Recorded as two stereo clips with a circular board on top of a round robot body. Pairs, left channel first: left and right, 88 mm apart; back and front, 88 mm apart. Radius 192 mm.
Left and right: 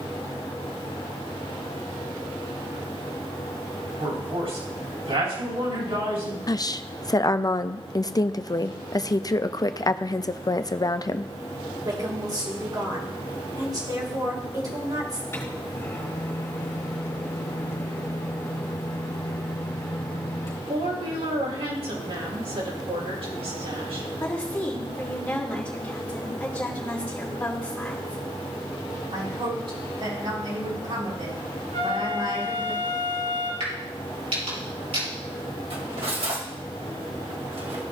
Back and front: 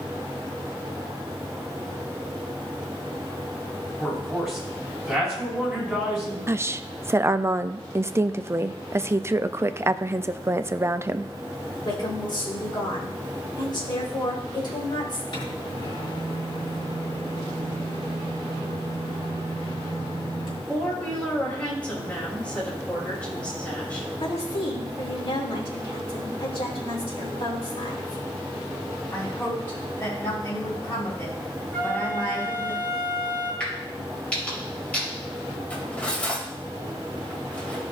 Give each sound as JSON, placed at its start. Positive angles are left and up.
{"t": 4.0, "sound": "a man speaking", "azimuth_deg": -85, "distance_m": 5.5}
{"t": 6.5, "sound": "a woman speaking", "azimuth_deg": 55, "distance_m": 0.7}
{"t": 11.8, "sound": "a woman speaking", "azimuth_deg": -140, "distance_m": 2.5}
{"t": 15.3, "sound": "a microwave", "azimuth_deg": 150, "distance_m": 3.5}
{"t": 20.7, "sound": "a woman speaking", "azimuth_deg": -105, "distance_m": 3.5}
{"t": 24.2, "sound": "a woman speaking", "azimuth_deg": 165, "distance_m": 3.5}
{"t": 29.1, "sound": "a woman speaking", "azimuth_deg": -110, "distance_m": 5.5}
{"t": 31.7, "sound": "a flute", "azimuth_deg": -105, "distance_m": 4.0}
{"t": 33.6, "sound": "a crack", "azimuth_deg": -100, "distance_m": 4.5}
{"t": 35.7, "sound": "cutlery clinking", "azimuth_deg": -105, "distance_m": 2.5}